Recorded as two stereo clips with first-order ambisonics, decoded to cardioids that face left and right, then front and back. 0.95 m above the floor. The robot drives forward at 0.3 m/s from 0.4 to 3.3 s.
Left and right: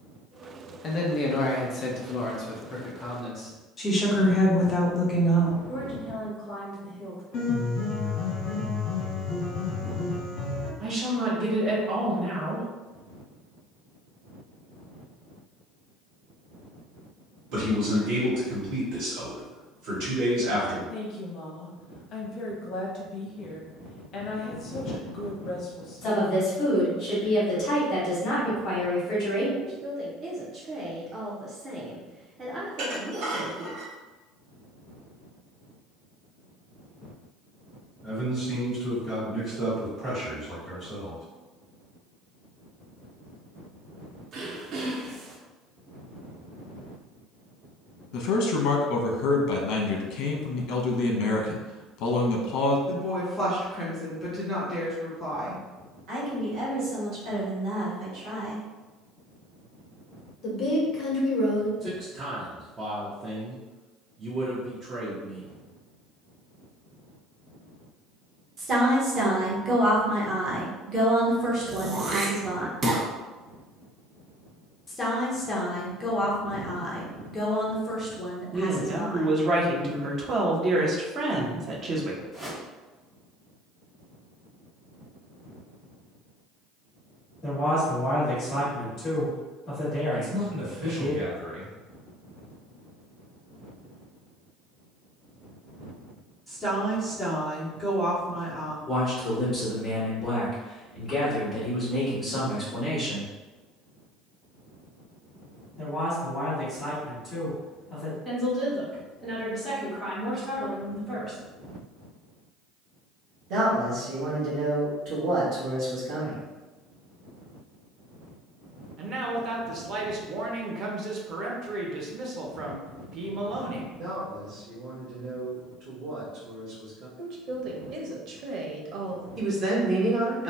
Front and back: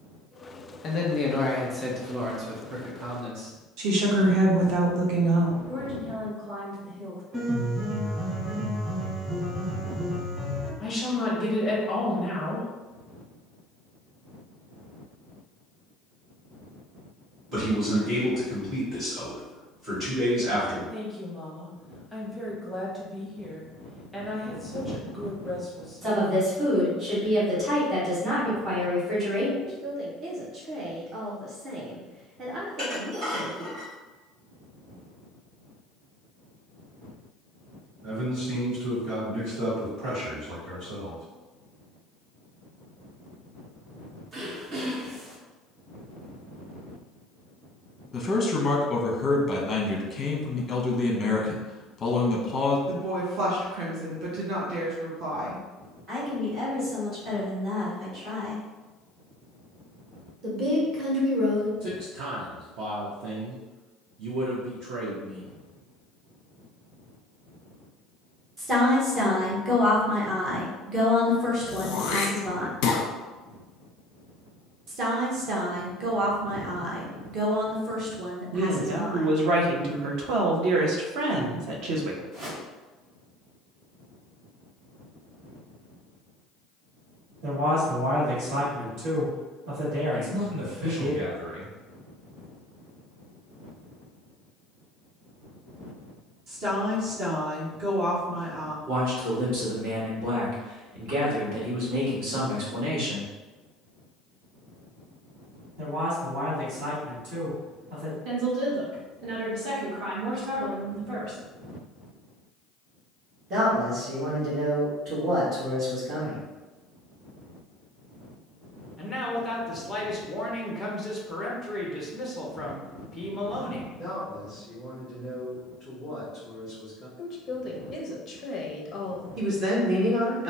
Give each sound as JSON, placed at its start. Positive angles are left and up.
{"t": 0.8, "sound": "a man speaking", "azimuth_deg": 40, "distance_m": 0.6}
{"t": 3.8, "sound": "a woman speaking", "azimuth_deg": 160, "distance_m": 0.7}
{"t": 5.7, "sound": "a woman speaking", "azimuth_deg": 135, "distance_m": 1.3}
{"t": 7.3, "sound": "a piano", "azimuth_deg": 110, "distance_m": 1.3}
{"t": 10.8, "sound": "a woman speaking", "azimuth_deg": -65, "distance_m": 0.8}
{"t": 17.5, "sound": "a man speaking", "azimuth_deg": -105, "distance_m": 1.5}
{"t": 20.9, "sound": "a woman speaking", "azimuth_deg": 90, "distance_m": 0.7}
{"t": 26.0, "sound": "a woman speaking", "azimuth_deg": 110, "distance_m": 1.1}
{"t": 29.6, "sound": "a woman speaking", "azimuth_deg": -140, "distance_m": 0.5}
{"t": 32.7, "sound": "dishes clattering", "azimuth_deg": -110, "distance_m": 1.3}
{"t": 38.0, "sound": "a man speaking", "azimuth_deg": -160, "distance_m": 1.5}
{"t": 44.3, "sound": "throat clearing", "azimuth_deg": -125, "distance_m": 0.5}
{"t": 48.1, "sound": "a man speaking", "azimuth_deg": 70, "distance_m": 0.5}
{"t": 52.9, "sound": "a woman speaking", "azimuth_deg": 165, "distance_m": 0.8}
{"t": 56.1, "sound": "a woman speaking", "azimuth_deg": -110, "distance_m": 1.7}
{"t": 60.4, "sound": "a woman speaking", "azimuth_deg": 140, "distance_m": 1.0}
{"t": 61.8, "sound": "a man speaking", "azimuth_deg": -160, "distance_m": 0.7}
{"t": 68.6, "sound": "a woman speaking", "azimuth_deg": -125, "distance_m": 0.9}
{"t": 71.7, "sound": "throat clearing", "azimuth_deg": -25, "distance_m": 0.5}
{"t": 74.9, "sound": "a woman speaking", "azimuth_deg": 165, "distance_m": 0.7}
{"t": 78.5, "sound": "a woman speaking", "azimuth_deg": -150, "distance_m": 0.6}
{"t": 82.3, "sound": "a whoosh", "azimuth_deg": -160, "distance_m": 1.4}
{"t": 87.4, "sound": "a man speaking", "azimuth_deg": 160, "distance_m": 1.3}
{"t": 90.1, "sound": "a man speaking", "azimuth_deg": -140, "distance_m": 1.3}
{"t": 96.5, "sound": "a woman speaking", "azimuth_deg": 175, "distance_m": 1.2}
{"t": 98.8, "sound": "a man speaking", "azimuth_deg": 180, "distance_m": 1.2}
{"t": 105.8, "sound": "a man speaking", "azimuth_deg": 175, "distance_m": 1.6}
{"t": 108.2, "sound": "a woman speaking", "azimuth_deg": 175, "distance_m": 0.9}
{"t": 113.5, "sound": "a man speaking", "azimuth_deg": -120, "distance_m": 1.0}
{"t": 119.0, "sound": "a man speaking", "azimuth_deg": -90, "distance_m": 0.6}
{"t": 124.0, "sound": "a man speaking", "azimuth_deg": -95, "distance_m": 0.8}
{"t": 127.2, "sound": "a woman speaking", "azimuth_deg": -60, "distance_m": 0.6}
{"t": 129.4, "sound": "a woman speaking", "azimuth_deg": -140, "distance_m": 0.8}